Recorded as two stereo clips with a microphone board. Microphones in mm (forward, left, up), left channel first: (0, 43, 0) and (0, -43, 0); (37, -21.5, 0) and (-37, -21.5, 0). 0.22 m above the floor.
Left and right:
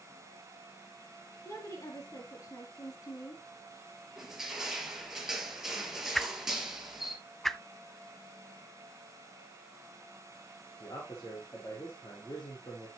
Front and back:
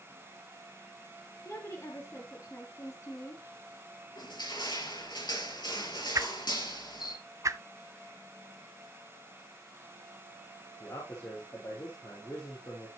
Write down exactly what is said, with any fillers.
Nobody ever said such nice things to me. The officer had by this time risen from his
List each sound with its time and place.
1.4 s a woman speaking: 45° left, 2.5 m
4.2 s crushing: 5° right, 3.5 m
6.2 s a whoosh: 175° left, 0.7 m
10.8 s a man speaking: 40° left, 4.5 m